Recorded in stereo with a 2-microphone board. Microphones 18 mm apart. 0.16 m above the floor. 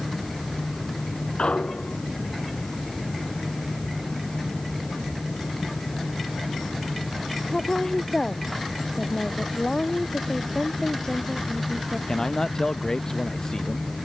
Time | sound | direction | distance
1.4 | a clunk | 80° left | ?
7.5 | a woman speaking | 25° left (ahead or behind) | ?
12.1 | a man speaking | 30° left (ahead or behind) | ?